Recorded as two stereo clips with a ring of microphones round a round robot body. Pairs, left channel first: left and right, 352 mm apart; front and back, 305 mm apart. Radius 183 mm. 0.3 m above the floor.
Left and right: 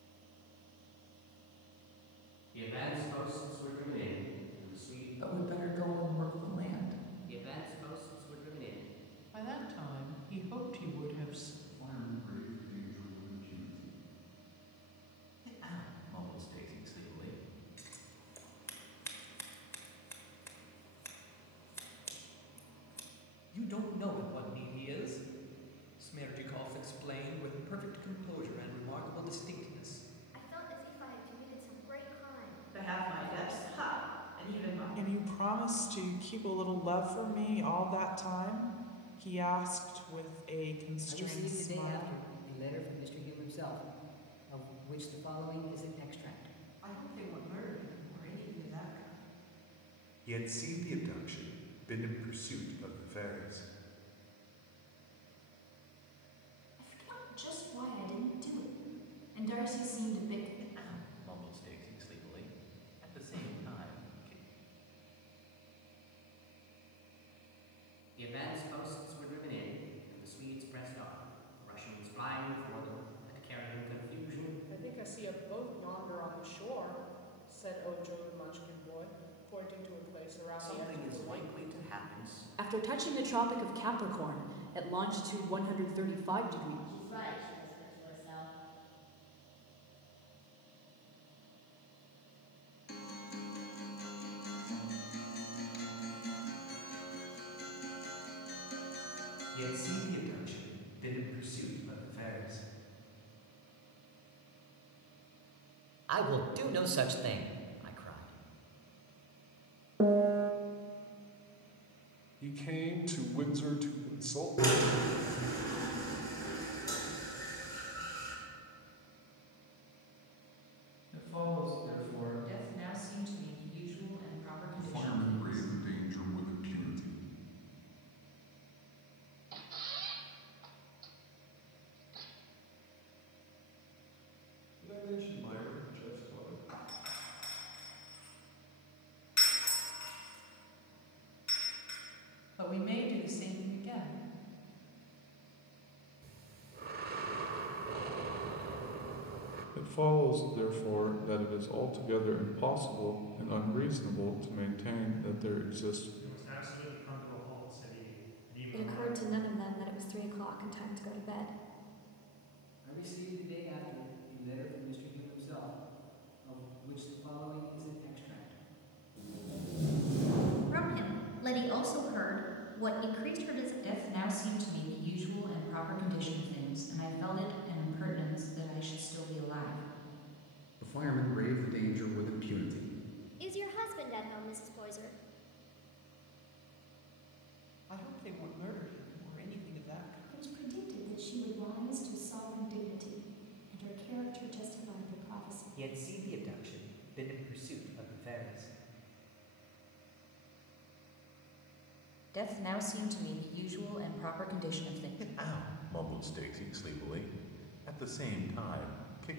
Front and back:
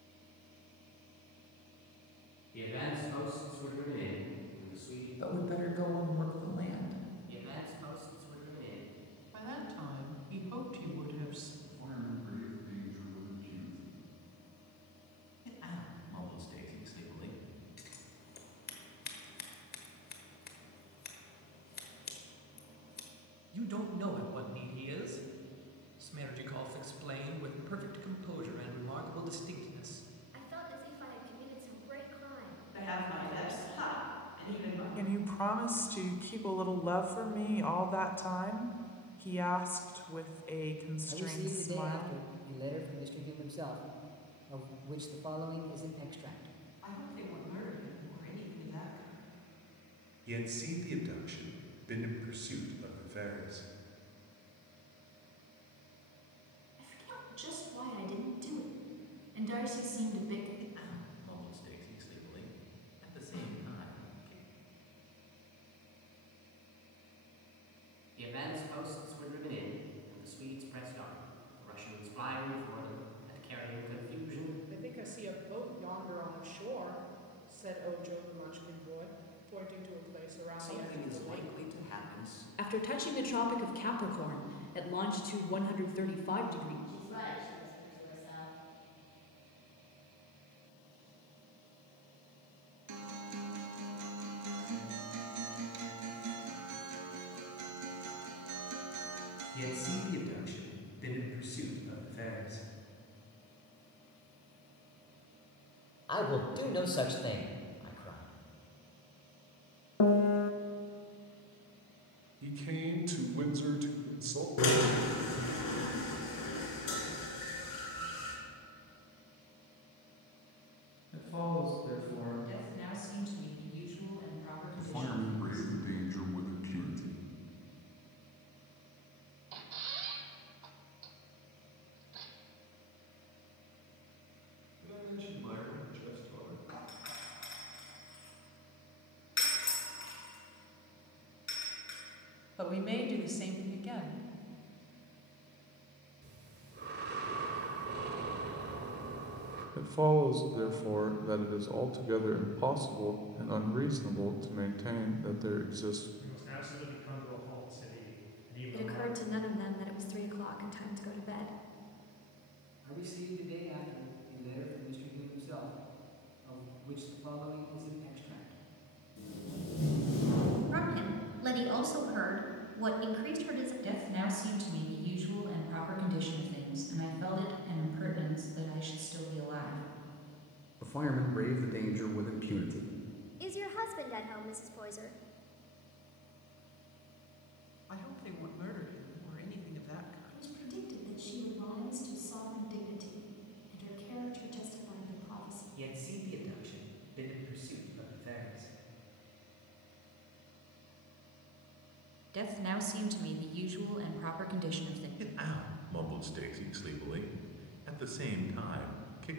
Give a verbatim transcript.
The advance posts were driven in through the sweet. But we better go and work the land. The advance posts were driven in. By that time, he hoped he would have. Why are we brave, danger, and Jesus? Yeah, Molo stating sleepily. You don't know in what need he is. Smerdyakov explained with perfect composure and remarkable distinctness. I felt as if I had committed some great crime. I have my debts, ha, and even my... Have you promised to keep a little love for me all that time? He asked with a constrained smile. I received the day after a letter from Mister Hume himself, of which the following is an extract. I don't think what murdered him or anything of that kind. He had seen the abduction, been in pursuit of the fairies. I forgot just why I didn't do it, and Darcy seemed a bit... Mumbled Stacy sleepily. At the same time... The advance posts were driven in, and the Swedes pressed on, the Russians flying before them, and carrying confusion. I think I see a boat yonder on the shore, said Ojo the Munchkin boy, pointing to a place around the edge of the lake. Something is likely to happen. After touching the Tropic of Capricorn at longitude one hundred thirty-five degrees. She's right, she whispered to herself. He had seen the abduction, been in pursuit of the fairies. I will do no such thing, I cried. He came to Windsor to consult me. It follows, therefore, death now seemed to me the usual and proper condition. Fire brave danger with impunity. Did I mention Myra just daughter? But we may do the same thing again. It follows, therefore, that it is altogether impossible and unreasonable to maintain that there exists. It must absolutely come to a halt, said he. It occurred to none of them that it was three o'clock and time to go to bed. I received the day after a letter from Mister Hume himself, of which the following is an extract. From him, Letty also heard what increased her desire. Death now seemed to me the usual and proper condition of things, and I felt it an impertinence that I should still be alive. The fireman braved the danger with impunity. Is your husband at home, Missus Poyser? I hope they won't murder him or anything of that kind. It was predicted that she would rise to sovereign dignity, and her character testified the prophecy. He had seen the abduction, been in pursuit of the fairies. Death now seemed to me the usual and proper condition of things. Ah, mumbled Stacy sleepily, at the same time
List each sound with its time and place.
2.5 s a man speaking: 55° left, 4.5 m; by 5.1 s 25° left, 4.5 m
5.2 s a woman speaking: 40° left, 2.5 m
7.3 s a man speaking: straight behind, 4 m
9.3 s a woman speaking: straight behind, 2.5 m
11.6 s a man speaking: 145° left, 2.5 m
15.4 s a man speaking: 10° left, 2.5 m
17.8 s scissors: 15° left, 1.4 m
23.5 s a man speaking: 150° left, 1.5 m
30.3 s a woman speaking: 140° left, 2 m
32.7 s a woman speaking: straight ahead, 5 m
35.0 s a woman speaking: 70° left, 1.0 m
41.1 s a man speaking: 115° left, 1.5 m
46.8 s a woman speaking: 10° right, 3.5 m
50.3 s a man speaking: 170° left, 1.8 m
56.8 s a woman speaking: 135° left, 3 m
60.6 s a man speaking: 5° left, 2 m
63.3 s a snare drum: 10° left, 3.5 m
68.2 s a man speaking: 150° left, 3.5 m
74.7 s a woman speaking: 145° left, 1.6 m
80.6 s a man speaking: 5° right, 2 m
82.6 s a woman speaking: 20° right, 1.1 m
86.9 s a woman speaking: 15° left, 3.5 m
92.9 s a guitar: 155° left, 1.6 m
99.5 s a man speaking: 55° left, 3.5 m
106.1 s a man speaking: 70° right, 1.2 m
110.0 s a piano: 10° right, 0.7 m
112.4 s a man speaking: 175° left, 1.3 m
114.6 s a drill: 10° left, 3 m
121.1 s a man speaking: 40° left, 3 m
122.5 s a woman speaking: straight ahead, 5 m
124.8 s a man speaking: 80° left, 2.5 m
129.5 s a squeak: 155° right, 1.2 m
134.8 s a man speaking: 170° left, 4 m
136.7 s a doorbell: 50° left, 4 m
142.6 s a woman speaking: 90° left, 2.5 m
146.2 s breathing: 140° right, 1.1 m
149.8 s a man speaking: 120° left, 0.9 m
156.2 s a man speaking: 45° left, 2 m
158.7 s a woman speaking: 20° left, 1.5 m
162.8 s a man speaking: 145° left, 3.5 m
169.2 s tape being pulled: 5° left, 5 m
170.7 s a woman speaking: 150° left, 1.9 m
173.8 s a woman speaking: 140° left, 2.5 m
180.8 s a man speaking: 75° left, 1.2 m
183.4 s a woman speaking: 65° left, 0.9 m
187.9 s a woman speaking: 25° left, 1.5 m
190.3 s a woman speaking: 15° right, 3 m
195.8 s a man speaking: 175° right, 1.3 m
202.3 s a woman speaking: 170° left, 1.2 m
205.2 s a man speaking: 165° left, 1.2 m